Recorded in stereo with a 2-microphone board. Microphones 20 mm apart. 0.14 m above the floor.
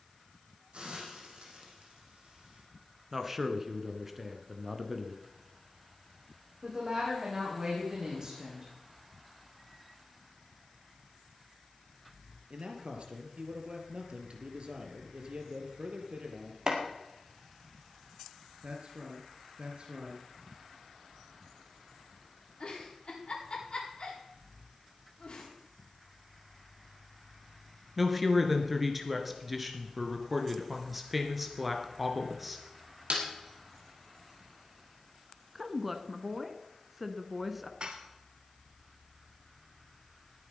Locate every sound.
0.7 s a hiss: 65° right (ahead or behind), 4.5 m
3.1 s a man speaking: 15° right (ahead or behind), 1.5 m
6.6 s a woman speaking: 35° right (ahead or behind), 7.5 m
12.5 s a man speaking: 60° right (ahead or behind), 3 m
16.7 s chopping: 35° right (ahead or behind), 3 m
18.6 s a man speaking: 60° right (ahead or behind), 2.5 m
22.6 s a giggle: 50° left (ahead or behind), 8.5 m
28.0 s a woman speaking: 5° right (ahead or behind), 2.5 m
33.1 s a snare drum: 65° right (ahead or behind), 4 m
35.5 s a woman speaking: 5° right (ahead or behind), 1.4 m
37.8 s dishes clattering: 50° right (ahead or behind), 1.8 m